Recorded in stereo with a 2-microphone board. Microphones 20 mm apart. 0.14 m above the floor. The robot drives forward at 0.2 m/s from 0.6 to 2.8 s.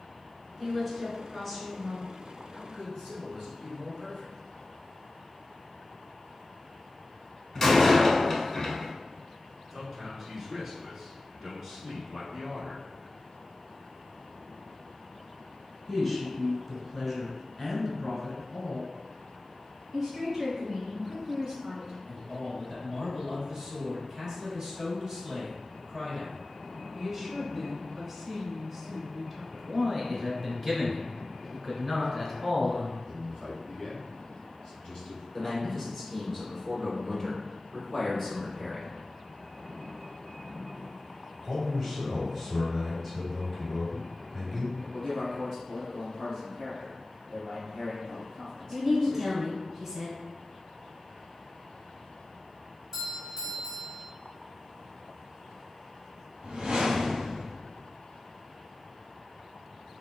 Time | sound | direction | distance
0.6 | a woman speaking | centre (ahead or behind) | 1.6 m
2.5 | a man speaking | centre (ahead or behind) | 1.2 m
7.5 | a door slam | 25° left (ahead or behind) | 0.7 m
9.7 | a man speaking | 15° right (ahead or behind) | 1.5 m
15.9 | a woman speaking | 5° left (ahead or behind) | 1.1 m
19.9 | a woman speaking | 25° right (ahead or behind) | 1.7 m
22.1 | a man speaking | 25° right (ahead or behind) | 1.7 m
26.9 | a woman speaking | 20° right (ahead or behind) | 1.0 m
29.5 | a man speaking | 15° left (ahead or behind) | 1.2 m
33.0 | a man speaking | 35° left (ahead or behind) | 1.5 m
35.3 | a man speaking | centre (ahead or behind) | 1.2 m
41.4 | a man speaking | 5° right (ahead or behind) | 2.0 m
44.8 | a man speaking | 15° left (ahead or behind) | 1.5 m
48.7 | a woman speaking | 5° right (ahead or behind) | 1.1 m
52.9 | a doorbell | 25° right (ahead or behind) | 1.6 m
56.4 | a whoosh | 70° right (ahead or behind) | 0.9 m